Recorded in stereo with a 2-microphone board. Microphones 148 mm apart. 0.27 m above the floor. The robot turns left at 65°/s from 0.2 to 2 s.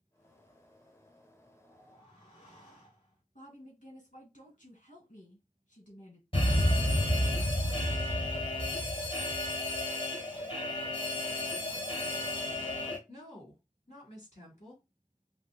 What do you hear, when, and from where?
1.5 s a whoosh: 160° left, 2.5 m; by 3.2 s 130° left, 2.5 m
3.4 s a woman speaking: 60° left (ahead or behind), 2 m
6.3 s an alarm: 35° left (ahead or behind), 2.5 m
13.1 s a woman speaking: 50° left (ahead or behind), 3.5 m